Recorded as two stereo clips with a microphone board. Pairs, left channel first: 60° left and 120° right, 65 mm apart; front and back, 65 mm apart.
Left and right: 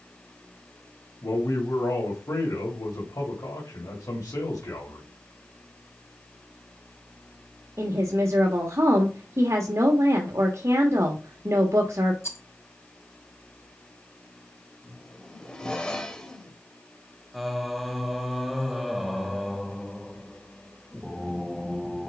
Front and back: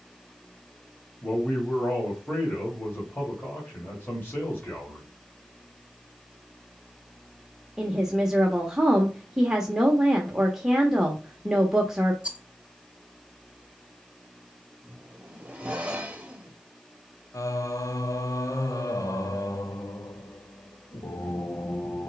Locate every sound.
1.2 s a man speaking: 50° left, 2.5 m
7.8 s a woman speaking: 100° right, 1.3 m
12.2 s a rattle: 110° left, 0.9 m
14.8 s a zipper: 125° left, 1.2 m
17.3 s singing: 30° right, 0.6 m